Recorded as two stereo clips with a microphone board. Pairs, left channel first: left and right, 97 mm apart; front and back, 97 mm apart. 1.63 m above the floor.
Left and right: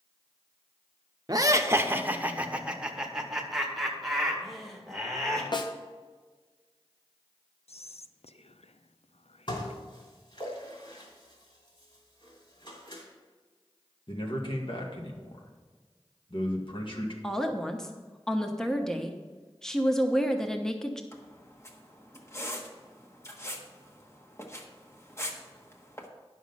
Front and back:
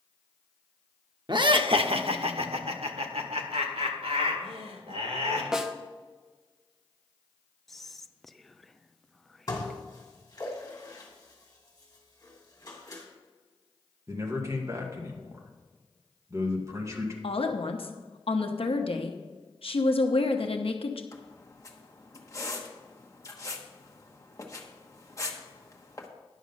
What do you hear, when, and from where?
1.3 s laughter: 140° right, 0.7 m; by 5.4 s 175° left, 3 m
5.5 s a snare drum: 100° left, 0.8 m
7.7 s whispering: 90° left, 0.5 m
9.5 s dishes clattering: 55° left, 2.5 m
14.1 s a man speaking: 120° left, 1.9 m
17.2 s a woman speaking: 5° left, 1.0 m
21.1 s a squeak: 45° left, 1.2 m